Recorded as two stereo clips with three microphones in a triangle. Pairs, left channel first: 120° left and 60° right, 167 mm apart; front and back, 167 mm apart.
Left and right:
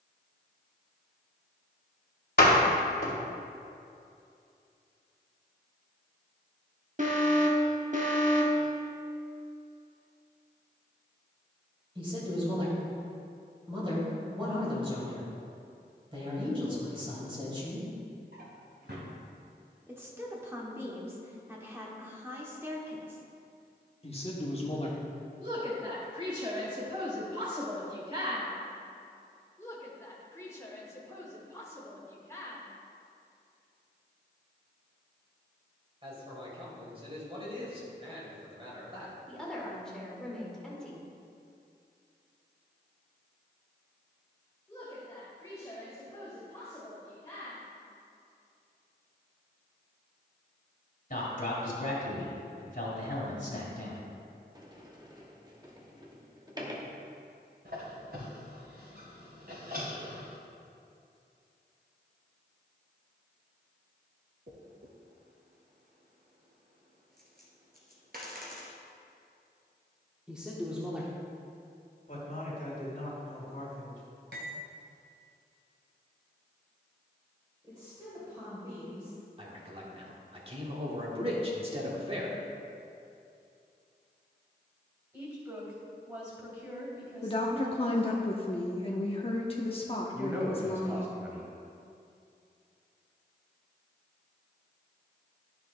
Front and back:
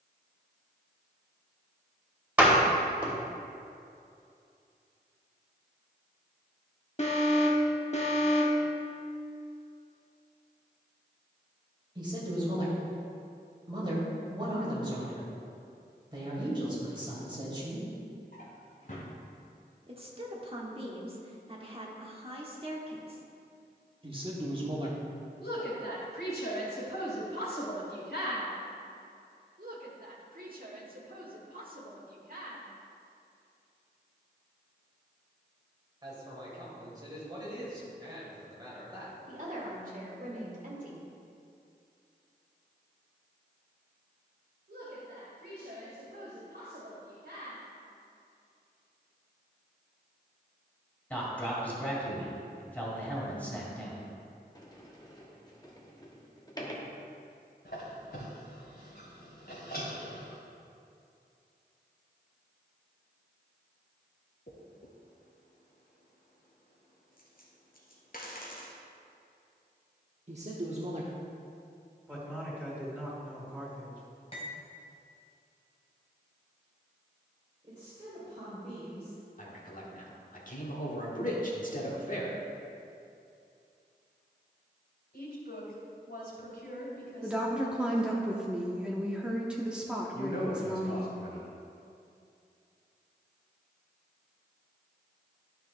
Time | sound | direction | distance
2.4 | a door slam | 100° left | 2.0 m
7.0 | an alarm | 35° right | 1.1 m
11.9 | a man speaking | 120° right | 3 m
18.3 | a drawer | 40° right | 2 m
19.9 | a woman speaking | 135° right | 1.3 m
24.0 | a man speaking | 145° left | 1.4 m
25.4 | a woman speaking | straight ahead | 3 m
29.6 | a woman speaking | 170° right | 1.5 m
36.0 | a man speaking | 115° right | 3 m
39.3 | a woman speaking | 155° right | 2.0 m
44.7 | a woman speaking | 170° right | 1.8 m
51.1 | a man speaking | 80° left | 2.5 m
54.5 | a sliding door | 30° right | 1.1 m
57.6 | a squeak | 30° right | 3 m
64.5 | a dropped coin | 30° right | 1.9 m
70.3 | a man speaking | 145° right | 0.9 m
72.1 | a man speaking | 100° left | 2.5 m
74.3 | cutlery clinking | 55° right | 1.6 m
77.6 | a woman speaking | 120° right | 2.5 m
79.4 | a man speaking | 10° right | 1.5 m
85.1 | a woman speaking | 10° left | 2.5 m
87.2 | a woman speaking | 100° left | 0.7 m
90.1 | a man speaking | 15° left | 2.5 m